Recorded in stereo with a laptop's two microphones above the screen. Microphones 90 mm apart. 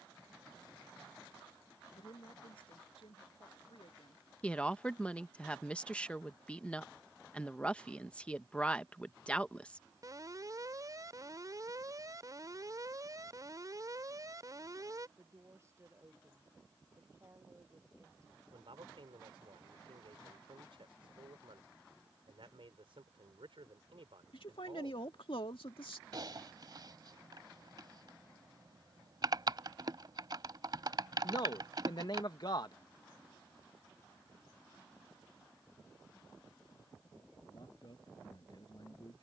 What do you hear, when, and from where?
1.9 s a woman speaking: 70° left (ahead or behind)
4.4 s a woman speaking: 15° left (ahead or behind)
10.0 s an alarm: 40° right (ahead or behind)
15.2 s a woman speaking: 30° right (ahead or behind)
18.5 s a man speaking: 75° right (ahead or behind)
24.3 s a man speaking: 70° left (ahead or behind)
26.1 s typing on a keyboard: 50° right (ahead or behind)
31.2 s a man speaking: 50° left (ahead or behind)
37.5 s a man speaking: 50° left (ahead or behind)